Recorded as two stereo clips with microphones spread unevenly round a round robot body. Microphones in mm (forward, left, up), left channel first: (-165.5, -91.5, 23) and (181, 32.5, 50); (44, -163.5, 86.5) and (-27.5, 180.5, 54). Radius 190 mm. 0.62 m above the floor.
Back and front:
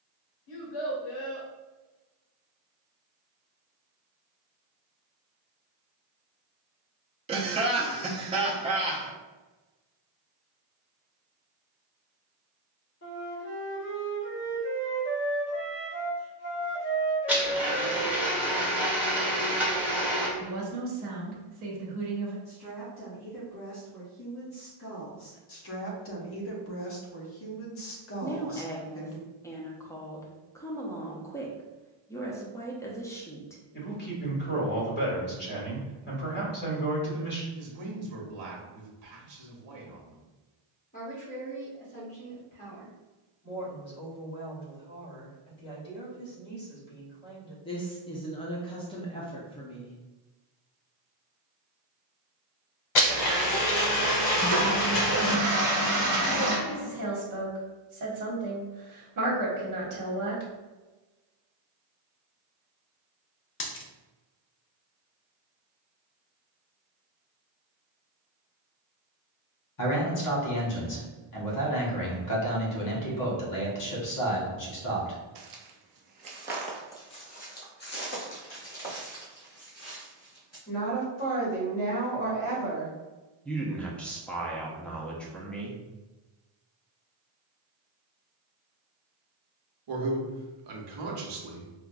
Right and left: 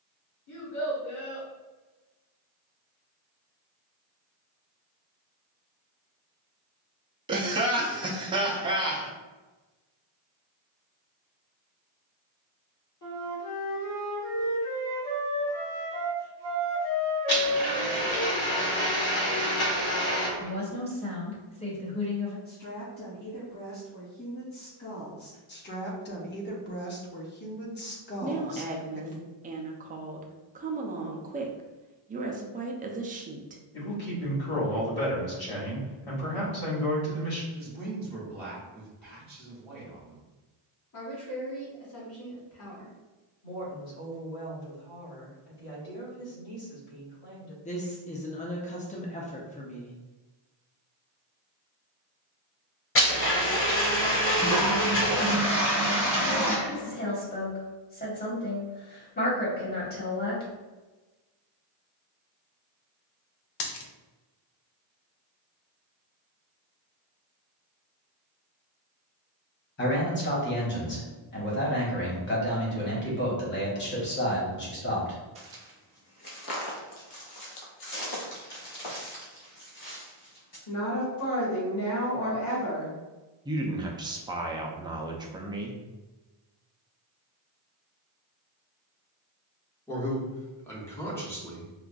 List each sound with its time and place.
0.5 s a child speaking: 135° right, 1.0 m
7.3 s laughter: 80° left, 0.6 m
13.0 s a flute: 115° right, 1.4 m
17.3 s a blender: 65° right, 1.1 m
20.4 s a woman speaking: 5° right, 1.5 m
22.4 s a woman speaking: 140° right, 1.6 m
25.5 s a woman speaking: 135° right, 0.9 m
28.2 s a woman speaking: 130° left, 0.6 m
33.7 s a man speaking: 100° right, 1.8 m
37.5 s a man speaking: 15° left, 1.1 m
40.9 s a woman speaking: 110° right, 1.4 m
43.4 s a woman speaking: 100° right, 1.9 m
47.6 s a woman speaking: 130° right, 0.6 m
53.0 s a blender: 135° right, 1.3 m
54.4 s a toilet flushing: 25° left, 1.5 m
56.7 s a woman speaking: 10° right, 1.3 m
63.6 s a dropped coin: 100° right, 0.5 m
69.8 s a man speaking: 140° right, 1.4 m
75.3 s footsteps: 30° left, 0.9 m; by 80.6 s 110° right, 3.5 m
80.7 s a woman speaking: 115° right, 1.8 m
83.5 s a man speaking: 130° left, 0.5 m
89.9 s a man speaking: 5° left, 1.1 m